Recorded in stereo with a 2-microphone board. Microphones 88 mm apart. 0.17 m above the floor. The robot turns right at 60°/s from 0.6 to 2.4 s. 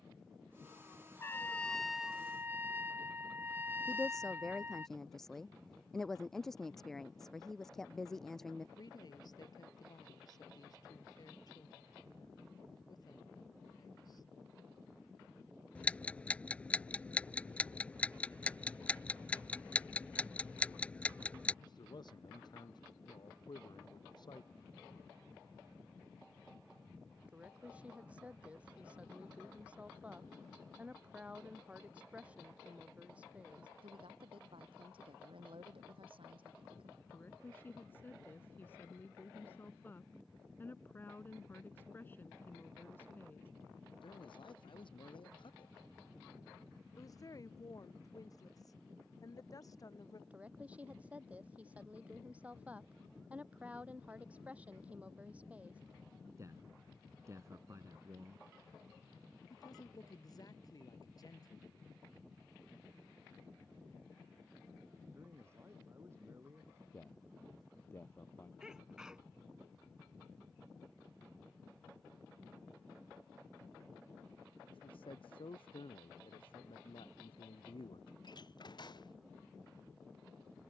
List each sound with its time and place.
1.2 s a trumpet: 140° left; by 4.9 s 150° right
3.9 s a woman speaking: 5° left (ahead or behind)
8.8 s a woman speaking: 50° left (ahead or behind)
15.8 s ticking: 15° left (ahead or behind)
21.6 s a man speaking: 55° left (ahead or behind)
27.3 s a woman speaking: 15° right (ahead or behind)
33.8 s a woman speaking: 80° right
37.1 s a woman speaking: 25° left (ahead or behind)
44.0 s a man speaking: 70° left (ahead or behind)
47.0 s a woman speaking: 40° left (ahead or behind)
50.3 s a woman speaking: 15° right (ahead or behind)
56.4 s a man speaking: 40° right (ahead or behind)
59.5 s a man speaking: 45° left (ahead or behind)
65.1 s a man speaking: 30° right (ahead or behind)
66.9 s a man speaking: 25° left (ahead or behind)
68.6 s a sneeze: 10° right (ahead or behind)
74.7 s a man speaking: 80° left
78.2 s a door slam: 55° left (ahead or behind)